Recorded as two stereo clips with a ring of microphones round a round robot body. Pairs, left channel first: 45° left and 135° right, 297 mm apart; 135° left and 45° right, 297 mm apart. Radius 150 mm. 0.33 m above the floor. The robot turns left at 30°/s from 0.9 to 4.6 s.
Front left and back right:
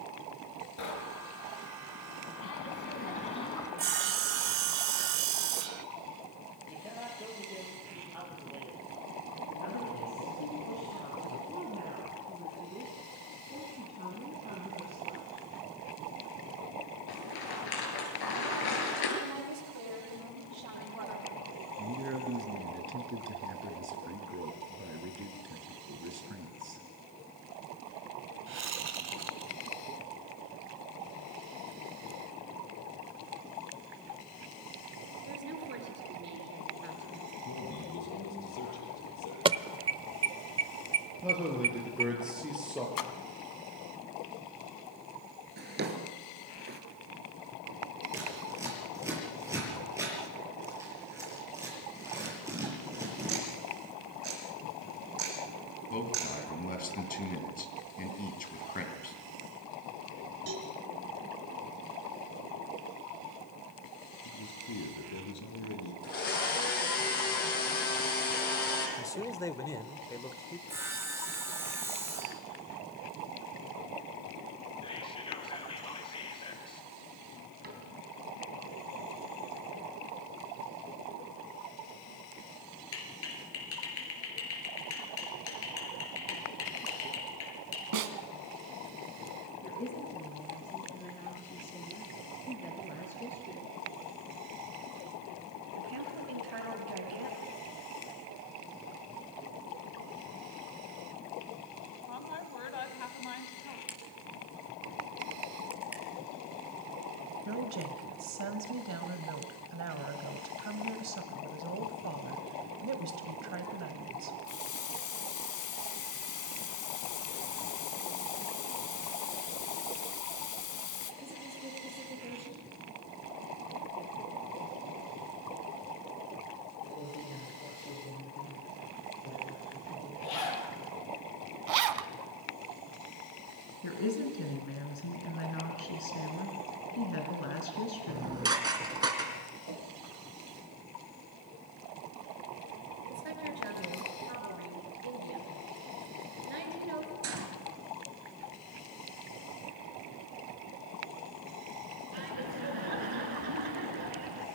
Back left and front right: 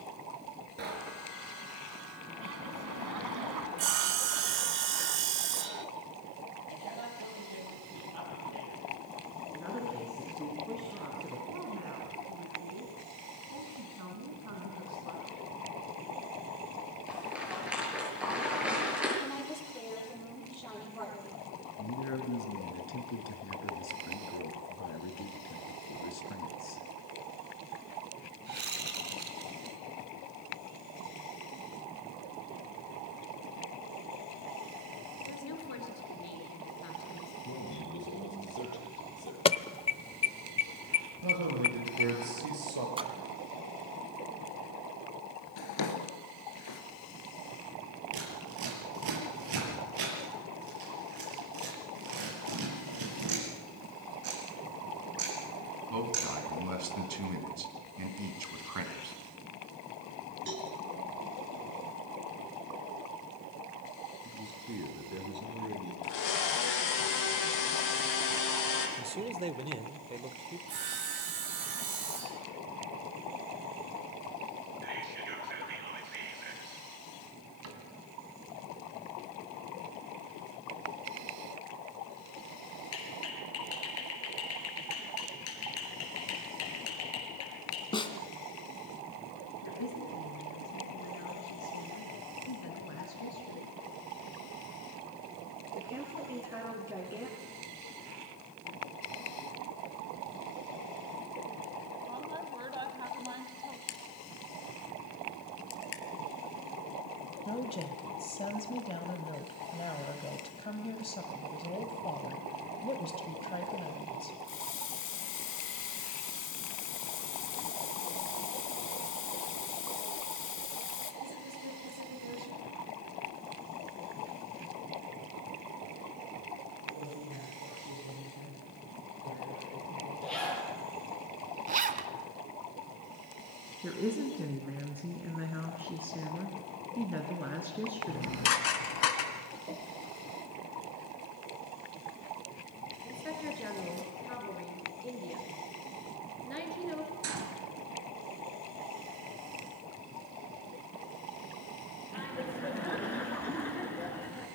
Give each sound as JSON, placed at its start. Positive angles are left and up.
{"t": 0.8, "sound": "knocking", "azimuth_deg": 15, "distance_m": 5.0}
{"t": 2.4, "sound": "laughter", "azimuth_deg": 5, "distance_m": 3.0}
{"t": 3.8, "sound": "sawing", "azimuth_deg": -75, "distance_m": 0.9}
{"t": 6.7, "sound": "a man speaking", "azimuth_deg": -50, "distance_m": 8.5}
{"t": 9.5, "sound": "a man speaking", "azimuth_deg": 45, "distance_m": 6.0}
{"t": 11.5, "sound": "a woman speaking", "azimuth_deg": -65, "distance_m": 4.0}
{"t": 17.1, "sound": "a rattle", "azimuth_deg": 40, "distance_m": 8.0}
{"t": 19.2, "sound": "a woman speaking", "azimuth_deg": -145, "distance_m": 9.0}
{"t": 21.8, "sound": "a man speaking", "azimuth_deg": 175, "distance_m": 4.0}
{"t": 28.5, "sound": "a whoosh", "azimuth_deg": -95, "distance_m": 2.5}
{"t": 35.2, "sound": "a woman speaking", "azimuth_deg": 170, "distance_m": 5.0}
{"t": 37.5, "sound": "a man speaking", "azimuth_deg": 80, "distance_m": 9.0}
{"t": 39.5, "sound": "an alarm", "azimuth_deg": 180, "distance_m": 0.8}
{"t": 41.2, "sound": "a man speaking", "azimuth_deg": -50, "distance_m": 6.5}
{"t": 43.0, "sound": "a splash", "azimuth_deg": 30, "distance_m": 1.5}
{"t": 45.6, "sound": "a drawer", "azimuth_deg": 165, "distance_m": 1.9}
{"t": 48.1, "sound": "scissors", "azimuth_deg": -55, "distance_m": 7.0}
{"t": 53.3, "sound": "ticking", "azimuth_deg": -90, "distance_m": 6.5}
{"t": 55.9, "sound": "a man speaking", "azimuth_deg": -15, "distance_m": 3.5}
{"t": 60.5, "sound": "a cowbell", "azimuth_deg": -95, "distance_m": 4.5}
{"t": 64.2, "sound": "a man speaking", "azimuth_deg": 10, "distance_m": 5.0}
{"t": 66.0, "sound": "a blender", "azimuth_deg": 105, "distance_m": 4.5}
{"t": 69.0, "sound": "a man speaking", "azimuth_deg": -15, "distance_m": 1.0}
{"t": 70.7, "sound": "sawing", "azimuth_deg": -55, "distance_m": 5.0}
{"t": 74.8, "sound": "whispering", "azimuth_deg": -15, "distance_m": 1.6}
{"t": 77.6, "sound": "a cupboard door", "azimuth_deg": -80, "distance_m": 3.5}
{"t": 82.9, "sound": "a clap", "azimuth_deg": 90, "distance_m": 5.5}
{"t": 87.9, "sound": "a snare drum", "azimuth_deg": -150, "distance_m": 2.0}
{"t": 89.6, "sound": "a woman speaking", "azimuth_deg": 110, "distance_m": 5.0}
{"t": 95.7, "sound": "a woman speaking", "azimuth_deg": -125, "distance_m": 8.5}
{"t": 102.1, "sound": "a woman speaking", "azimuth_deg": 30, "distance_m": 2.0}
{"t": 103.9, "sound": "a crack", "azimuth_deg": 140, "distance_m": 2.5}
{"t": 107.5, "sound": "a woman speaking", "azimuth_deg": -155, "distance_m": 1.6}
{"t": 114.4, "sound": "a running tap", "azimuth_deg": 85, "distance_m": 2.5}
{"t": 121.2, "sound": "a woman speaking", "azimuth_deg": -65, "distance_m": 7.0}
{"t": 126.8, "sound": "a man speaking", "azimuth_deg": -10, "distance_m": 7.5}
{"t": 130.2, "sound": "a zipper", "azimuth_deg": 50, "distance_m": 8.5}
{"t": 131.7, "sound": "a zipper", "azimuth_deg": -110, "distance_m": 0.9}
{"t": 133.8, "sound": "a woman speaking", "azimuth_deg": 40, "distance_m": 4.0}
{"t": 138.1, "sound": "dishes clattering", "azimuth_deg": 150, "distance_m": 2.5}
{"t": 139.7, "sound": "dripping", "azimuth_deg": -110, "distance_m": 8.0}
{"t": 143.0, "sound": "a woman speaking", "azimuth_deg": -140, "distance_m": 6.5}
{"t": 147.2, "sound": "a gunshot", "azimuth_deg": -90, "distance_m": 3.5}
{"t": 152.1, "sound": "laughter", "azimuth_deg": -140, "distance_m": 5.5}